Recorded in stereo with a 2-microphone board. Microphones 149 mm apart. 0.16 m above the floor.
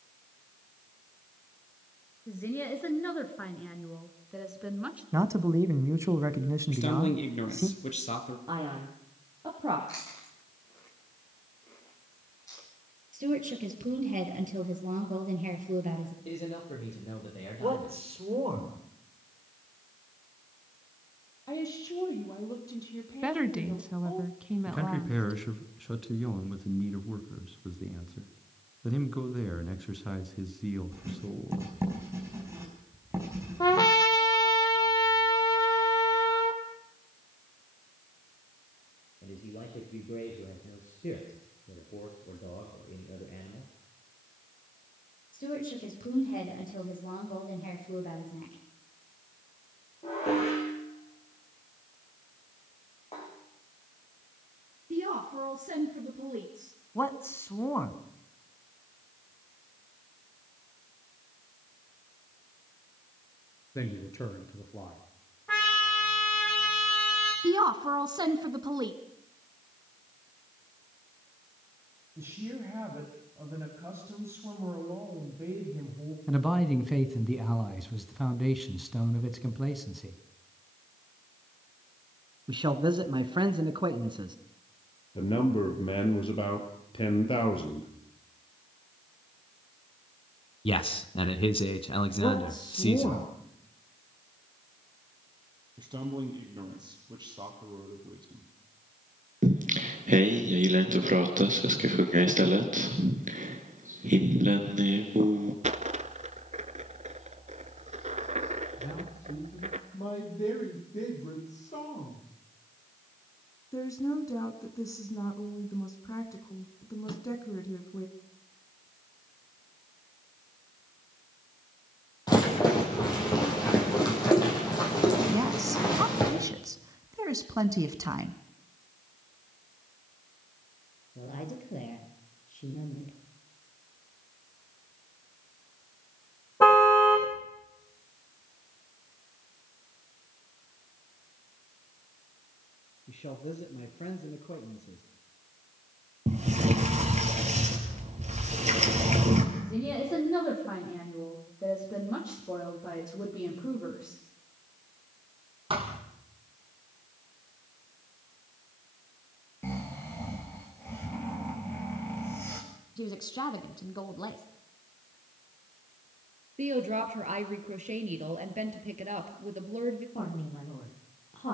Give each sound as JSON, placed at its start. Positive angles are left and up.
{"t": 2.3, "sound": "a woman speaking", "side_deg": 15, "distance_m": 3.0}
{"t": 5.1, "sound": "a man speaking", "side_deg": -20, "distance_m": 1.1}
{"t": 6.7, "sound": "a man speaking", "side_deg": 50, "distance_m": 3.0}
{"t": 8.5, "sound": "a man speaking", "side_deg": -20, "distance_m": 3.5}
{"t": 9.9, "sound": "chewing", "side_deg": 20, "distance_m": 6.0}
{"t": 13.1, "sound": "a woman speaking", "side_deg": -60, "distance_m": 4.5}
{"t": 16.2, "sound": "a man speaking", "side_deg": 45, "distance_m": 7.0}
{"t": 17.6, "sound": "a man speaking", "side_deg": -40, "distance_m": 4.5}
{"t": 21.5, "sound": "a woman speaking", "side_deg": 25, "distance_m": 4.0}
{"t": 23.2, "sound": "a woman speaking", "side_deg": -5, "distance_m": 1.1}
{"t": 24.7, "sound": "a man speaking", "side_deg": 0, "distance_m": 1.7}
{"t": 30.9, "sound": "writing", "side_deg": -15, "distance_m": 5.5}
{"t": 33.6, "sound": "a trumpet", "side_deg": 25, "distance_m": 2.0}
{"t": 39.2, "sound": "a man speaking", "side_deg": 60, "distance_m": 3.0}
{"t": 45.3, "sound": "a woman speaking", "side_deg": 65, "distance_m": 7.5}
{"t": 50.0, "sound": "dishes clattering", "side_deg": 45, "distance_m": 7.5}
{"t": 54.9, "sound": "a woman speaking", "side_deg": -60, "distance_m": 2.5}
{"t": 57.0, "sound": "a man speaking", "side_deg": 15, "distance_m": 1.5}
{"t": 63.8, "sound": "a man speaking", "side_deg": 20, "distance_m": 2.5}
{"t": 65.5, "sound": "a trumpet", "side_deg": 5, "distance_m": 6.0}
{"t": 67.4, "sound": "a woman speaking", "side_deg": -30, "distance_m": 1.6}
{"t": 72.2, "sound": "a woman speaking", "side_deg": -15, "distance_m": 5.5}
{"t": 76.3, "sound": "a man speaking", "side_deg": 0, "distance_m": 1.4}
{"t": 82.5, "sound": "a man speaking", "side_deg": -30, "distance_m": 1.6}
{"t": 85.2, "sound": "a man speaking", "side_deg": 35, "distance_m": 3.5}
{"t": 90.7, "sound": "a man speaking", "side_deg": 35, "distance_m": 1.3}
{"t": 92.2, "sound": "a man speaking", "side_deg": 30, "distance_m": 2.5}
{"t": 95.8, "sound": "a man speaking", "side_deg": -30, "distance_m": 4.0}
{"t": 99.4, "sound": "singing", "side_deg": -60, "distance_m": 2.5}
{"t": 105.6, "sound": "a dropped coin", "side_deg": -50, "distance_m": 1.1}
{"t": 108.8, "sound": "a man speaking", "side_deg": 50, "distance_m": 9.0}
{"t": 113.7, "sound": "a woman speaking", "side_deg": 20, "distance_m": 2.0}
{"t": 117.1, "sound": "a microwave", "side_deg": 30, "distance_m": 1.4}
{"t": 122.3, "sound": "a rattle", "side_deg": 25, "distance_m": 6.0}
{"t": 125.3, "sound": "a woman speaking", "side_deg": -20, "distance_m": 1.1}
{"t": 131.2, "sound": "a woman speaking", "side_deg": 60, "distance_m": 3.5}
{"t": 136.6, "sound": "a car horn", "side_deg": 15, "distance_m": 7.5}
{"t": 143.1, "sound": "a man speaking", "side_deg": 50, "distance_m": 2.5}
{"t": 146.3, "sound": "a sliding door", "side_deg": -50, "distance_m": 3.5}
{"t": 149.5, "sound": "a woman speaking", "side_deg": 25, "distance_m": 6.0}
{"t": 155.7, "sound": "a thud", "side_deg": -35, "distance_m": 4.0}
{"t": 159.6, "sound": "snoring", "side_deg": 15, "distance_m": 4.0}
{"t": 163.0, "sound": "a woman speaking", "side_deg": 30, "distance_m": 1.3}
{"t": 166.6, "sound": "a woman speaking", "side_deg": -55, "distance_m": 3.0}
{"t": 170.2, "sound": "a woman speaking", "side_deg": 55, "distance_m": 5.0}